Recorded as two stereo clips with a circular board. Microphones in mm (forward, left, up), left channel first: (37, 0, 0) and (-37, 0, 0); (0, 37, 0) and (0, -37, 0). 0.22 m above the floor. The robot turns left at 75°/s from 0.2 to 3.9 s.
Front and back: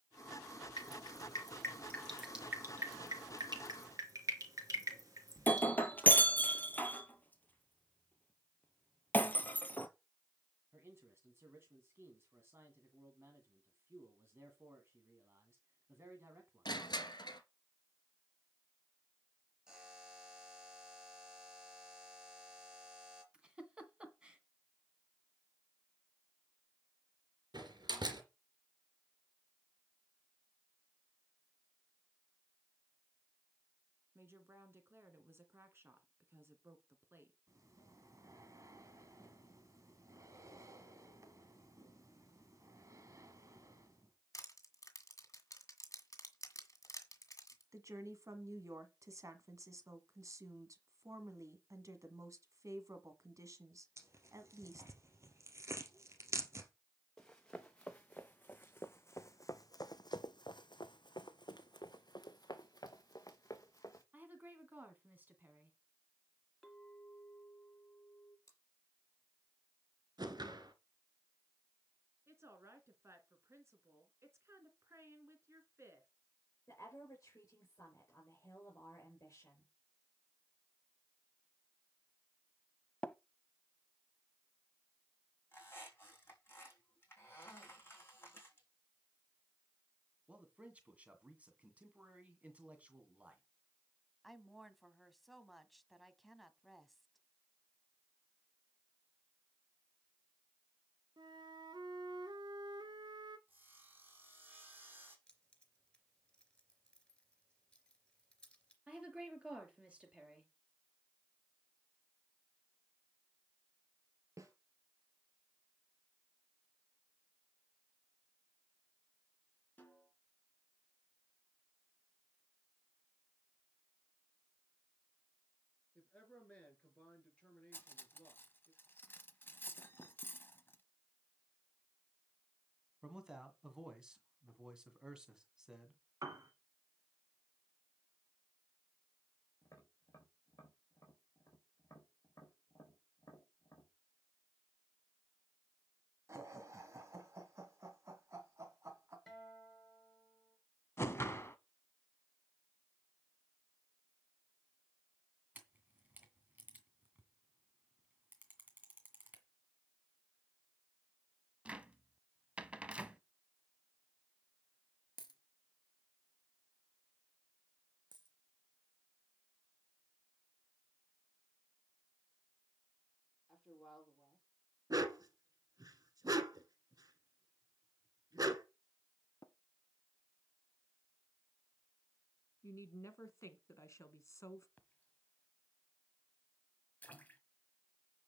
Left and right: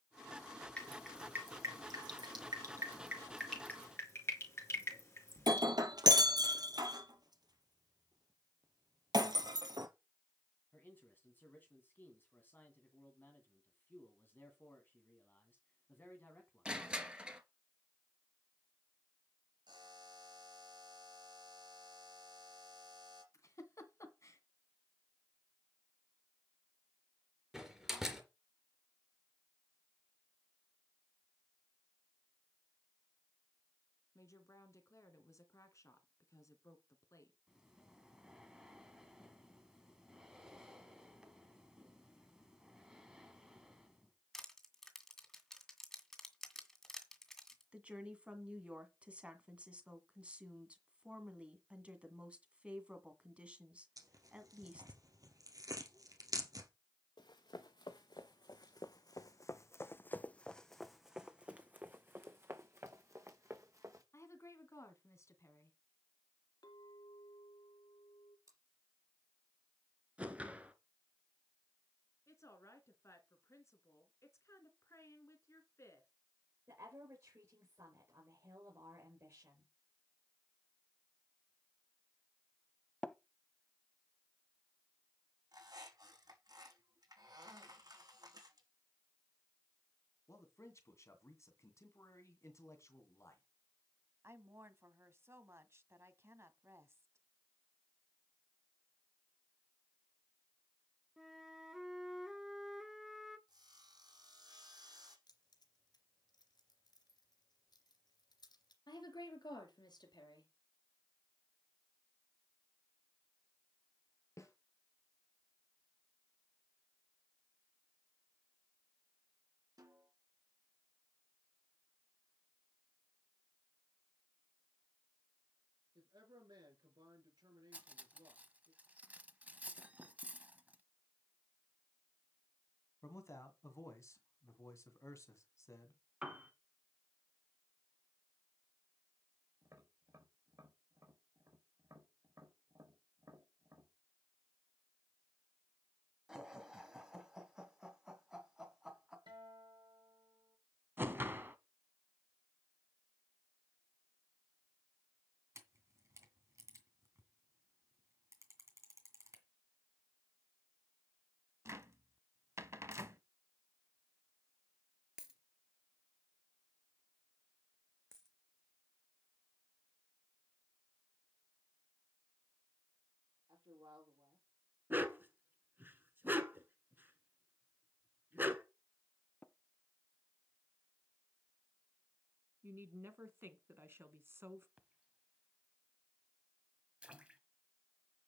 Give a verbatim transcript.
interest in Sir Richmond's schemes for a scientific world management of fuel was therefore, she realized, a very direct one. Major Brown declared it was a crack shot because it broke the plate. The journey from New York to San Francisco consumed formally under the most favorable conditions, at least. I have a great regard for Mister Perry. It's all right to fight for principle. It's kind of praying with your fist. The ever-retreating summit on the hill of our ambition. Well, the French push-up reeks of contemporary intellectual life. I mourn for her so much that I cannot rest. I have a great regard for Mister Perry. If ever a man combined determination with luck. From without, a voice, the voice of Ursus, said, After Wild West. You need never think that I shall be so...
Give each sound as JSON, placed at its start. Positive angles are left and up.
{"t": 0.8, "sound": "dripping", "azimuth_deg": 15, "distance_m": 4.0}
{"t": 5.4, "sound": "breaking glass", "azimuth_deg": -65, "distance_m": 1.6}
{"t": 10.7, "sound": "a man speaking", "azimuth_deg": 140, "distance_m": 2.0}
{"t": 16.6, "sound": "crushing", "azimuth_deg": -15, "distance_m": 1.4}
{"t": 19.7, "sound": "a buzzer", "azimuth_deg": -100, "distance_m": 3.0}
{"t": 23.3, "sound": "a giggle", "azimuth_deg": 110, "distance_m": 2.0}
{"t": 27.5, "sound": "a door slam", "azimuth_deg": -175, "distance_m": 3.0}
{"t": 34.1, "sound": "a woman speaking", "azimuth_deg": 125, "distance_m": 2.0}
{"t": 37.5, "sound": "breathing", "azimuth_deg": -170, "distance_m": 2.0}
{"t": 44.3, "sound": "crushing", "azimuth_deg": 10, "distance_m": 2.0}
{"t": 47.7, "sound": "a woman speaking", "azimuth_deg": -160, "distance_m": 1.7}
{"t": 54.0, "sound": "tearing paper", "azimuth_deg": -130, "distance_m": 2.0}
{"t": 57.2, "sound": "running footsteps", "azimuth_deg": 80, "distance_m": 1.7}
{"t": 64.1, "sound": "a woman speaking", "azimuth_deg": 120, "distance_m": 2.0}
{"t": 66.6, "sound": "a clink", "azimuth_deg": 85, "distance_m": 1.5}
{"t": 68.5, "sound": "chewing", "azimuth_deg": -50, "distance_m": 4.0}
{"t": 70.2, "sound": "a whoosh", "azimuth_deg": -165, "distance_m": 1.4}
{"t": 72.3, "sound": "a woman speaking", "azimuth_deg": 135, "distance_m": 2.5}
{"t": 76.7, "sound": "a woman speaking", "azimuth_deg": -50, "distance_m": 4.5}
{"t": 83.0, "sound": "tapping", "azimuth_deg": 40, "distance_m": 0.6}
{"t": 85.5, "sound": "a squeak", "azimuth_deg": -60, "distance_m": 5.5}
{"t": 90.3, "sound": "a man speaking", "azimuth_deg": 115, "distance_m": 2.0}
{"t": 94.2, "sound": "a woman speaking", "azimuth_deg": -90, "distance_m": 1.3}
{"t": 101.2, "sound": "a flute", "azimuth_deg": 180, "distance_m": 0.8}
{"t": 103.5, "sound": "sawing", "azimuth_deg": -115, "distance_m": 3.5}
{"t": 105.3, "sound": "keys jangling", "azimuth_deg": 80, "distance_m": 2.5}
{"t": 108.9, "sound": "a woman speaking", "azimuth_deg": 105, "distance_m": 4.0}
{"t": 114.4, "sound": "a snare drum", "azimuth_deg": 135, "distance_m": 1.9}
{"t": 119.8, "sound": "a snare drum", "azimuth_deg": -60, "distance_m": 3.0}
{"t": 126.0, "sound": "a man speaking", "azimuth_deg": -75, "distance_m": 4.0}
{"t": 127.7, "sound": "cutlery clinking", "azimuth_deg": -35, "distance_m": 0.8}
{"t": 133.0, "sound": "a man speaking", "azimuth_deg": 105, "distance_m": 1.8}
{"t": 136.2, "sound": "a piano", "azimuth_deg": -165, "distance_m": 1.9}
{"t": 139.6, "sound": "tapping", "azimuth_deg": -45, "distance_m": 4.0}
{"t": 146.3, "sound": "laughter", "azimuth_deg": -170, "distance_m": 1.8}
{"t": 149.3, "sound": "a guitar", "azimuth_deg": -90, "distance_m": 6.5}
{"t": 151.0, "sound": "a whoosh", "azimuth_deg": -40, "distance_m": 0.9}
{"t": 155.6, "sound": "a camera shutter", "azimuth_deg": -120, "distance_m": 2.5}
{"t": 161.7, "sound": "a cupboard door", "azimuth_deg": -115, "distance_m": 0.8}
{"t": 165.2, "sound": "a dropped coin", "azimuth_deg": -10, "distance_m": 1.7}
{"t": 168.1, "sound": "a dropped coin", "azimuth_deg": 175, "distance_m": 1.6}
{"t": 173.5, "sound": "a woman speaking", "azimuth_deg": -90, "distance_m": 6.0}
{"t": 174.9, "sound": "a dog barking", "azimuth_deg": -150, "distance_m": 1.0}
{"t": 179.4, "sound": "tapping", "azimuth_deg": 25, "distance_m": 0.6}
{"t": 182.6, "sound": "a woman speaking", "azimuth_deg": -40, "distance_m": 1.7}
{"t": 184.8, "sound": "a splash", "azimuth_deg": -35, "distance_m": 1.1}